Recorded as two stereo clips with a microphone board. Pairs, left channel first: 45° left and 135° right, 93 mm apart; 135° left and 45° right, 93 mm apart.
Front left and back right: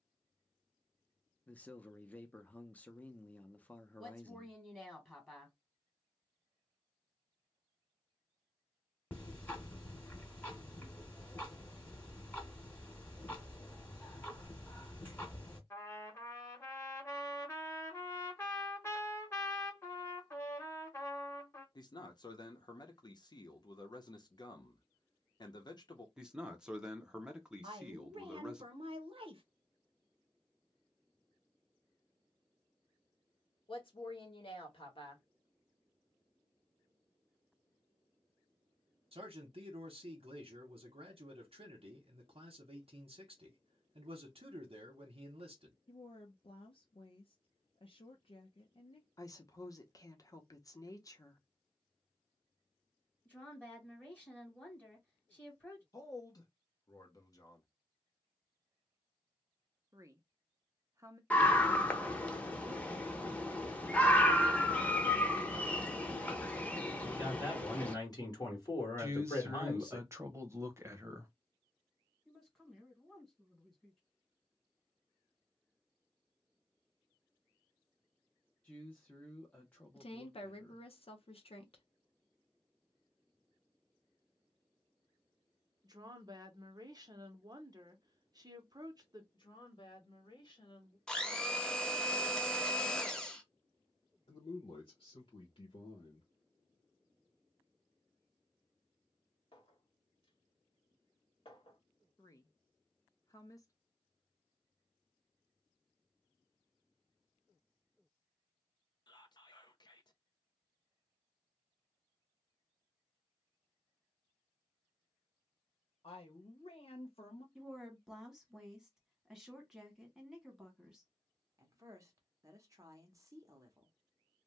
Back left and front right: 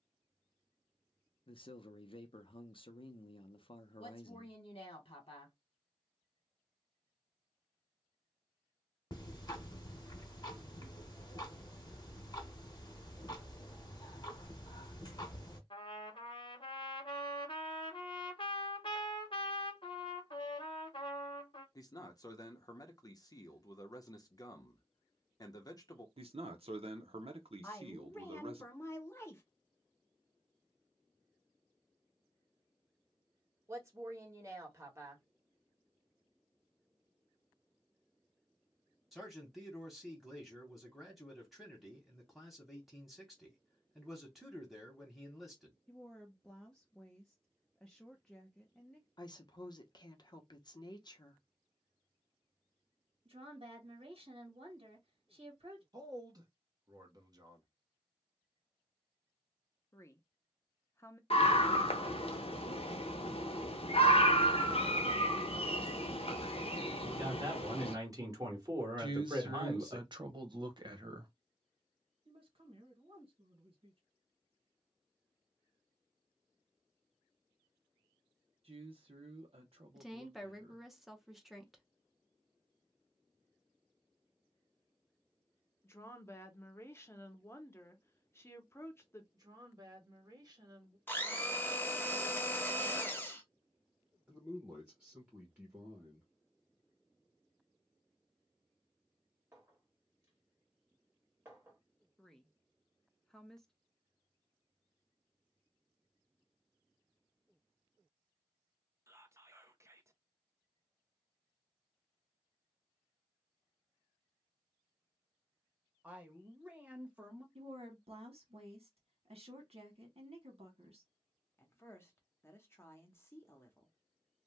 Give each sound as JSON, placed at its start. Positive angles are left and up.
{"t": 1.5, "sound": "a man speaking", "azimuth_deg": 120, "distance_m": 0.6}
{"t": 4.0, "sound": "a woman speaking", "azimuth_deg": 125, "distance_m": 1.2}
{"t": 9.1, "sound": "ticking", "azimuth_deg": 110, "distance_m": 1.2}
{"t": 15.7, "sound": "a trumpet", "azimuth_deg": 110, "distance_m": 1.0}
{"t": 21.8, "sound": "a man speaking", "azimuth_deg": 85, "distance_m": 0.7}
{"t": 26.2, "sound": "a man speaking", "azimuth_deg": -55, "distance_m": 0.6}
{"t": 27.6, "sound": "a woman speaking", "azimuth_deg": -160, "distance_m": 0.9}
{"t": 33.7, "sound": "a woman speaking", "azimuth_deg": 15, "distance_m": 1.3}
{"t": 39.1, "sound": "a man speaking", "azimuth_deg": -135, "distance_m": 0.9}
{"t": 45.9, "sound": "a woman speaking", "azimuth_deg": 55, "distance_m": 0.5}
{"t": 49.2, "sound": "a woman speaking", "azimuth_deg": 95, "distance_m": 0.7}
{"t": 53.2, "sound": "a woman speaking", "azimuth_deg": -30, "distance_m": 1.5}
{"t": 55.9, "sound": "a man speaking", "azimuth_deg": 0, "distance_m": 0.9}
{"t": 59.9, "sound": "a woman speaking", "azimuth_deg": 180, "distance_m": 0.6}
{"t": 61.3, "sound": "a scream", "azimuth_deg": 120, "distance_m": 0.9}
{"t": 67.0, "sound": "a man speaking", "azimuth_deg": 5, "distance_m": 1.4}
{"t": 69.0, "sound": "a man speaking", "azimuth_deg": -75, "distance_m": 0.9}
{"t": 72.2, "sound": "a man speaking", "azimuth_deg": -40, "distance_m": 1.6}
{"t": 78.6, "sound": "a man speaking", "azimuth_deg": -30, "distance_m": 0.7}
{"t": 80.0, "sound": "a woman speaking", "azimuth_deg": 45, "distance_m": 0.7}
{"t": 85.8, "sound": "a woman speaking", "azimuth_deg": -170, "distance_m": 0.8}
{"t": 89.3, "sound": "a woman speaking", "azimuth_deg": 5, "distance_m": 1.4}
{"t": 91.1, "sound": "a blender", "azimuth_deg": 110, "distance_m": 0.7}
{"t": 94.3, "sound": "a man speaking", "azimuth_deg": 30, "distance_m": 1.0}
{"t": 99.5, "sound": "a clink", "azimuth_deg": 20, "distance_m": 1.3}
{"t": 102.2, "sound": "a woman speaking", "azimuth_deg": 55, "distance_m": 0.7}
{"t": 109.1, "sound": "whispering", "azimuth_deg": 10, "distance_m": 0.6}
{"t": 116.0, "sound": "a woman speaking", "azimuth_deg": 30, "distance_m": 1.1}
{"t": 117.5, "sound": "a woman speaking", "azimuth_deg": -50, "distance_m": 1.3}
{"t": 121.6, "sound": "a woman speaking", "azimuth_deg": -175, "distance_m": 0.8}